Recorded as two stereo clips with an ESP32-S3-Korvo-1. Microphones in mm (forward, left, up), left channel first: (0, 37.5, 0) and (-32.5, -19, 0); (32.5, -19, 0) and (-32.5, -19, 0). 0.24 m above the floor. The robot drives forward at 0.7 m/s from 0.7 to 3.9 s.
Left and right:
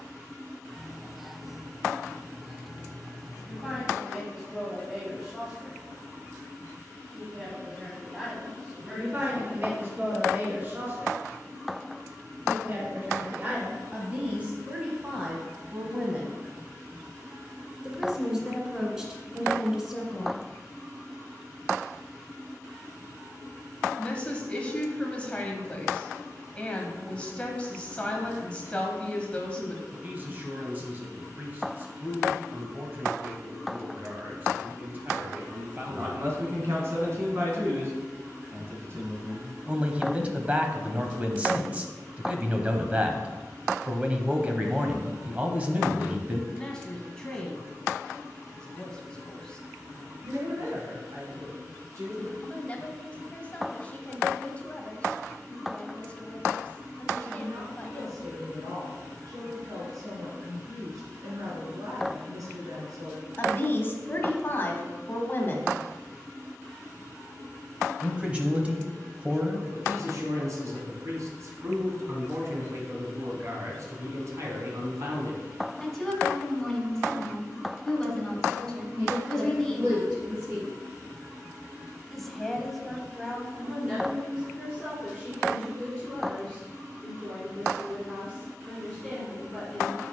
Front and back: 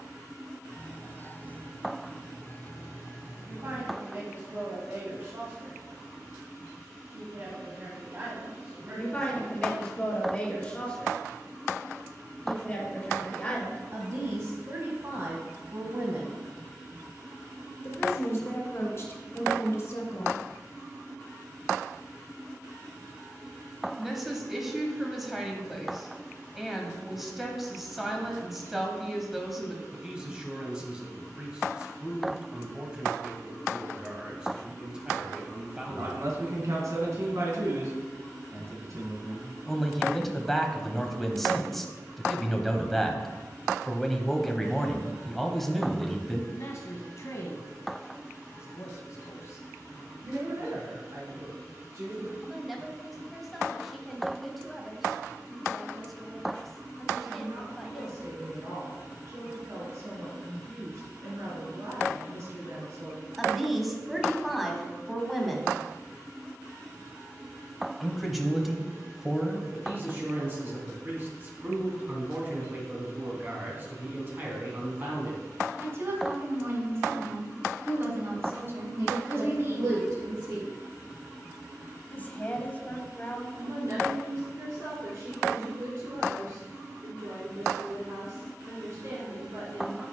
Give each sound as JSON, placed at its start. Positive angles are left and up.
{"t": 3.4, "sound": "a woman speaking", "azimuth_deg": 160, "distance_m": 1.8}
{"t": 8.9, "sound": "a woman speaking", "azimuth_deg": -65, "distance_m": 3.0}
{"t": 13.9, "sound": "a woman speaking", "azimuth_deg": 180, "distance_m": 1.4}
{"t": 17.8, "sound": "a woman speaking", "azimuth_deg": -40, "distance_m": 2.0}
{"t": 24.0, "sound": "a woman speaking", "azimuth_deg": 100, "distance_m": 1.5}
{"t": 29.9, "sound": "a man speaking", "azimuth_deg": -120, "distance_m": 1.7}
{"t": 35.9, "sound": "a man speaking", "azimuth_deg": -165, "distance_m": 2.5}
{"t": 39.7, "sound": "a man speaking", "azimuth_deg": -85, "distance_m": 1.0}
{"t": 46.5, "sound": "a man speaking", "azimuth_deg": -15, "distance_m": 1.6}
{"t": 50.2, "sound": "a man speaking", "azimuth_deg": -150, "distance_m": 3.0}
{"t": 52.4, "sound": "a woman speaking", "azimuth_deg": 90, "distance_m": 1.2}
{"t": 57.2, "sound": "a woman speaking", "azimuth_deg": -145, "distance_m": 3.5}
{"t": 63.4, "sound": "a woman speaking", "azimuth_deg": 90, "distance_m": 1.3}
{"t": 68.0, "sound": "a man speaking", "azimuth_deg": -100, "distance_m": 1.0}
{"t": 69.7, "sound": "a man speaking", "azimuth_deg": -135, "distance_m": 2.5}
{"t": 75.8, "sound": "a woman speaking", "azimuth_deg": 140, "distance_m": 2.0}
{"t": 79.0, "sound": "a woman speaking", "azimuth_deg": -175, "distance_m": 4.0}
{"t": 82.1, "sound": "a woman speaking", "azimuth_deg": -25, "distance_m": 1.2}
{"t": 83.6, "sound": "a woman speaking", "azimuth_deg": 165, "distance_m": 3.0}